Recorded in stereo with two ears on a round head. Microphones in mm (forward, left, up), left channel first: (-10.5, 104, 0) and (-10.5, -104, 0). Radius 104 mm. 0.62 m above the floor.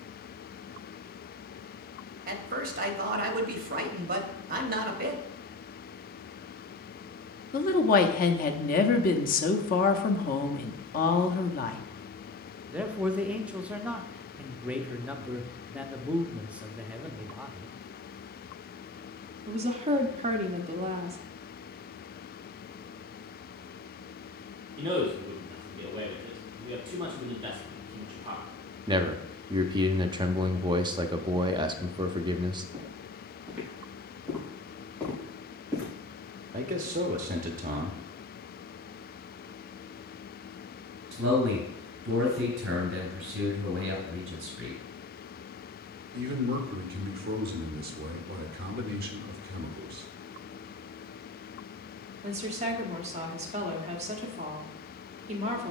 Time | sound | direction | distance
2.3 | a man speaking | 40° right (ahead or behind) | 1.1 m
7.5 | a woman speaking | 40° left (ahead or behind) | 0.8 m
12.7 | a man speaking | 5° right (ahead or behind) | 0.7 m
19.5 | a woman speaking | 30° right (ahead or behind) | 0.6 m
24.8 | a man speaking | 20° right (ahead or behind) | 1.2 m
28.9 | a man speaking | 20° right (ahead or behind) | 0.5 m
32.7 | footsteps | 20° right (ahead or behind) | 3.5 m
36.5 | a man speaking | 35° right (ahead or behind) | 0.7 m
41.1 | a man speaking | 55° right (ahead or behind) | 3.5 m
46.1 | a man speaking | 40° right (ahead or behind) | 1.3 m
52.2 | a woman speaking | 30° right (ahead or behind) | 1.3 m